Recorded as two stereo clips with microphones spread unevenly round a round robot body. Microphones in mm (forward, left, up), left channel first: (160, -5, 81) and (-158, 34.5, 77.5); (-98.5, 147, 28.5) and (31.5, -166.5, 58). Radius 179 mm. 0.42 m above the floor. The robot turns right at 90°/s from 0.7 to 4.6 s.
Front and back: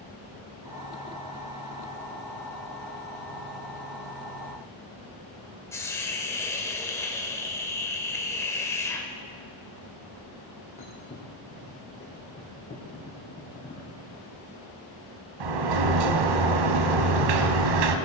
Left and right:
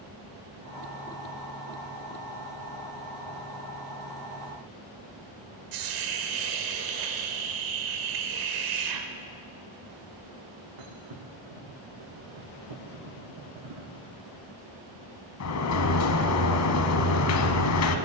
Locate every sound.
5.7 s a hiss: 90° right, 1.5 m
10.8 s a thud: 80° right, 4 m
15.4 s a sliding door: 160° left, 1.2 m